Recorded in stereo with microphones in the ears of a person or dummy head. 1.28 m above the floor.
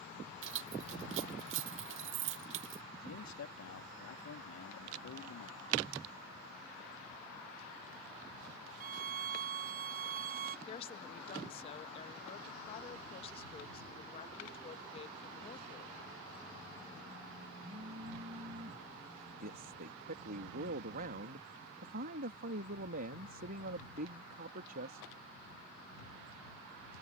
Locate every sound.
0.4 s keys jangling: 75° right (ahead or behind)
3.0 s a man speaking: 75° left (ahead or behind)
8.8 s a violin: 45° right (ahead or behind)
10.7 s a woman speaking: 35° left (ahead or behind)
17.6 s a phone buzzing: 30° right (ahead or behind)
19.2 s a man speaking: 50° right (ahead or behind)